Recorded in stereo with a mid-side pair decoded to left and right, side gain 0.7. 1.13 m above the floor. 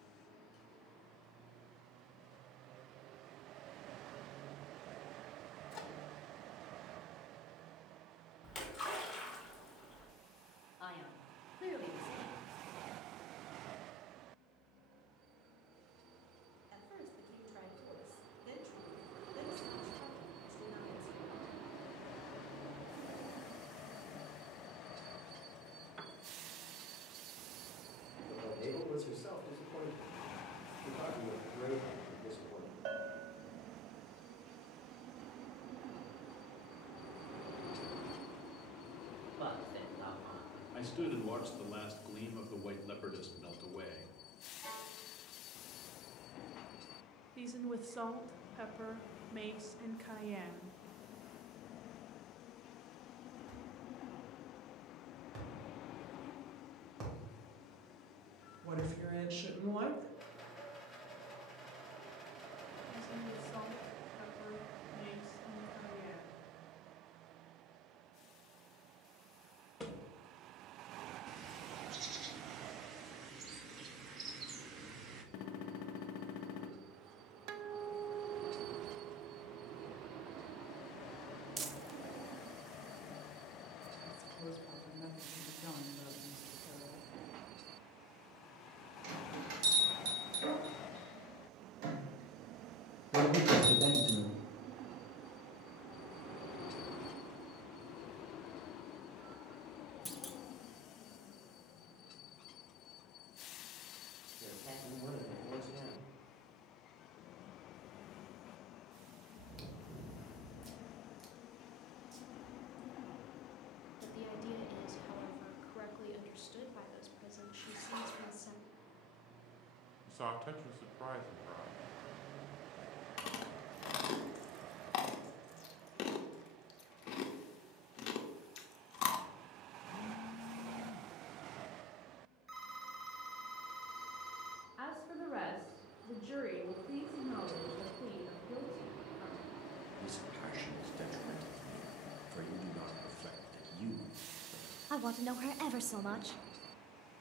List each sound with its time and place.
5.7 s a microwave: 45° left, 1.4 m
8.4 s a splash: 20° left, 3 m
10.8 s a man speaking: 30° left, 1.8 m
16.7 s a woman speaking: 70° right, 2 m
26.0 s a piano: 25° right, 0.7 m
28.3 s a man speaking: 15° left, 3.5 m
32.9 s a bell: 55° right, 1.0 m
39.4 s a man speaking: 65° right, 2.5 m
40.7 s a man speaking: 20° left, 2 m
44.6 s a violin: 25° right, 2.5 m
47.4 s a woman speaking: 15° right, 1.0 m
53.5 s a thud: 40° right, 2.5 m
58.6 s a woman speaking: 65° right, 2.0 m
60.2 s a rattle: 10° left, 3 m
62.9 s a woman speaking: 15° left, 2.5 m
69.8 s a thud: 10° left, 1.7 m
71.3 s a bird: 40° right, 1.2 m
75.3 s a gunshot: 70° left, 0.8 m
77.5 s a guitar: 70° right, 0.6 m
81.6 s crumpling: 30° right, 0.8 m
84.0 s a woman speaking: 40° left, 1.6 m
89.0 s a bell: 65° right, 1.9 m
93.1 s a man speaking: 20° right, 1.8 m
100.0 s a clunk: 10° left, 0.7 m
104.4 s a man speaking: 25° right, 3.5 m
109.4 s chewing: 25° right, 2 m
114.0 s a woman speaking: 70° left, 1.1 m
117.5 s a splash: 70° right, 3.5 m
120.1 s a man speaking: 35° right, 0.8 m
123.2 s chewing: 60° left, 1.0 m
129.9 s a phone buzzing: 50° left, 0.6 m
132.5 s a phone ringing: 10° right, 1.4 m
134.8 s a woman speaking: 5° left, 1.4 m
140.0 s a man speaking: 40° right, 1.2 m
144.9 s a woman speaking: 35° right, 0.5 m